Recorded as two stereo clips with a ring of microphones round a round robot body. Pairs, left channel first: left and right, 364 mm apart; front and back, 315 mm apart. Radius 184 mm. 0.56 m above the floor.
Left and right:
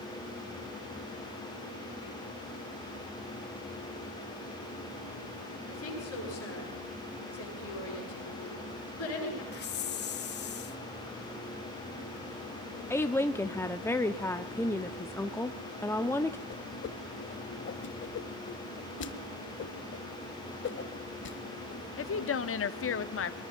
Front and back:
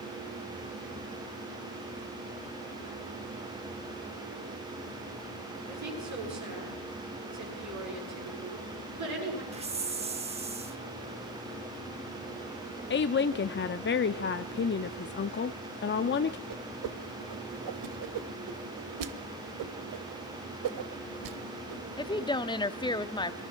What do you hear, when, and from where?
5.7 s a woman speaking: 145° left, 10 m
9.5 s a hiss: 125° left, 1.0 m
12.9 s a woman speaking: 10° left, 0.7 m
16.5 s a whoosh: 150° left, 1.1 m
22.0 s a woman speaking: 65° left, 0.9 m